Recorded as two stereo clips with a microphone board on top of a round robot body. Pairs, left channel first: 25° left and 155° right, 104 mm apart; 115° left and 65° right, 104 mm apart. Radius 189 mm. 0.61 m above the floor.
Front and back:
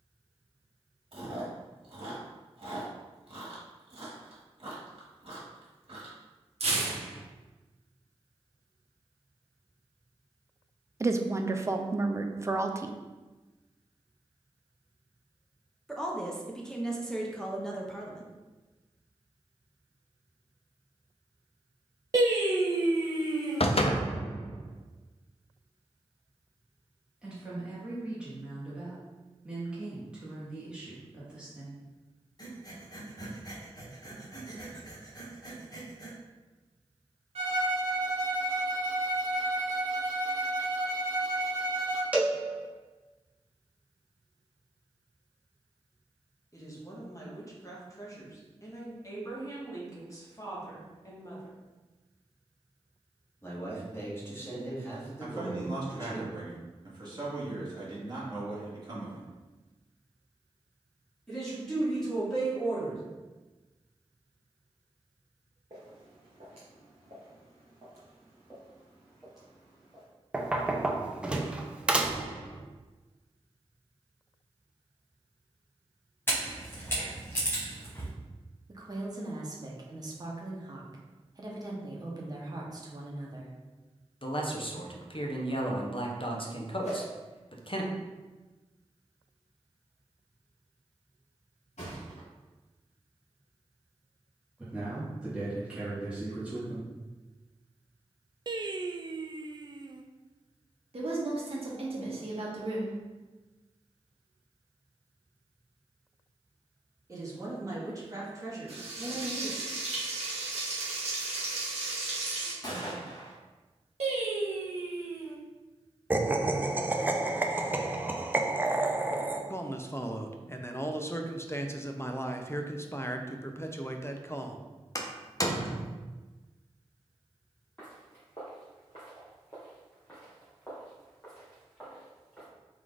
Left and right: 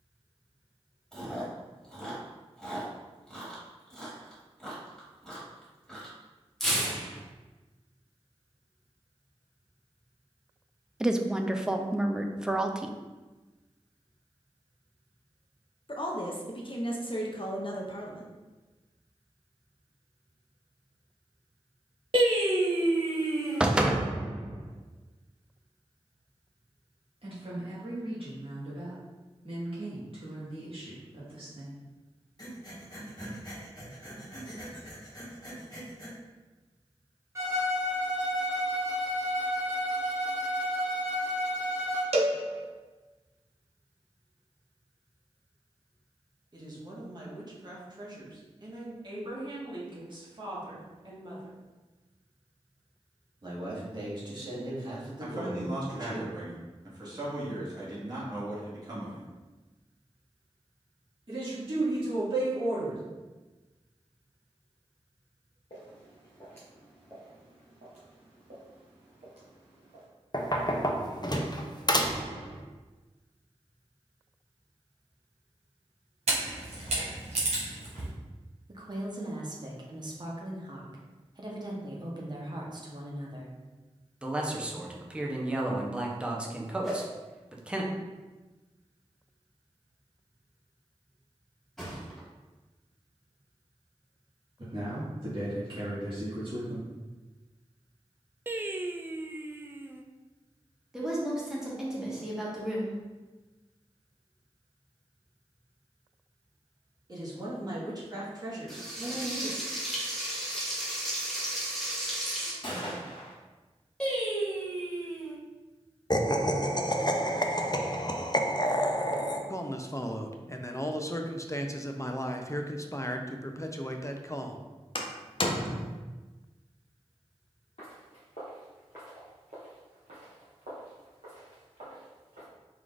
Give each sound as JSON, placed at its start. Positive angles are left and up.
{"t": 1.1, "sound": "chewing", "azimuth_deg": -165, "distance_m": 1.9}
{"t": 6.6, "sound": "tearing paper", "azimuth_deg": -160, "distance_m": 1.4}
{"t": 11.0, "sound": "a woman speaking", "azimuth_deg": -145, "distance_m": 0.6}
{"t": 15.9, "sound": "a woman speaking", "azimuth_deg": 105, "distance_m": 0.8}
{"t": 22.1, "sound": "singing", "azimuth_deg": -105, "distance_m": 0.9}
{"t": 23.6, "sound": "a door slam", "azimuth_deg": 15, "distance_m": 0.6}
{"t": 27.2, "sound": "a woman speaking", "azimuth_deg": -75, "distance_m": 1.7}
{"t": 32.4, "sound": "breathing", "azimuth_deg": 65, "distance_m": 1.3}
{"t": 37.4, "sound": "a violin", "azimuth_deg": -130, "distance_m": 0.7}
{"t": 42.1, "sound": "a cowbell", "azimuth_deg": -80, "distance_m": 0.9}
{"t": 46.5, "sound": "a woman speaking", "azimuth_deg": -30, "distance_m": 1.4}
{"t": 49.0, "sound": "a woman speaking", "azimuth_deg": -30, "distance_m": 1.7}
{"t": 53.4, "sound": "a man speaking", "azimuth_deg": -40, "distance_m": 1.8}
{"t": 55.2, "sound": "a man speaking", "azimuth_deg": -115, "distance_m": 2.0}
{"t": 61.3, "sound": "a man speaking", "azimuth_deg": -60, "distance_m": 2.0}
{"t": 65.7, "sound": "footsteps", "azimuth_deg": 155, "distance_m": 1.0}
{"t": 70.3, "sound": "knocking", "azimuth_deg": 125, "distance_m": 0.7}
{"t": 76.3, "sound": "a camera shutter", "azimuth_deg": -45, "distance_m": 1.3}
{"t": 78.7, "sound": "a woman speaking", "azimuth_deg": -110, "distance_m": 1.1}
{"t": 84.2, "sound": "a man speaking", "azimuth_deg": 10, "distance_m": 0.9}
{"t": 86.8, "sound": "a whoosh", "azimuth_deg": 20, "distance_m": 0.6}
{"t": 91.8, "sound": "a thud", "azimuth_deg": 25, "distance_m": 1.2}
{"t": 94.6, "sound": "a man speaking", "azimuth_deg": -80, "distance_m": 1.6}
{"t": 98.5, "sound": "singing", "azimuth_deg": -130, "distance_m": 0.6}
{"t": 100.9, "sound": "a woman speaking", "azimuth_deg": -150, "distance_m": 1.5}
{"t": 107.1, "sound": "a woman speaking", "azimuth_deg": -110, "distance_m": 1.6}
{"t": 108.7, "sound": "frying", "azimuth_deg": -160, "distance_m": 1.4}
{"t": 112.6, "sound": "a gunshot", "azimuth_deg": 75, "distance_m": 1.1}
{"t": 114.0, "sound": "singing", "azimuth_deg": -165, "distance_m": 1.1}
{"t": 116.1, "sound": "laughter", "azimuth_deg": 135, "distance_m": 0.7}
{"t": 119.5, "sound": "a man speaking", "azimuth_deg": 70, "distance_m": 0.6}
{"t": 125.0, "sound": "a door slam", "azimuth_deg": 80, "distance_m": 0.6}
{"t": 127.8, "sound": "footsteps", "azimuth_deg": 95, "distance_m": 1.0}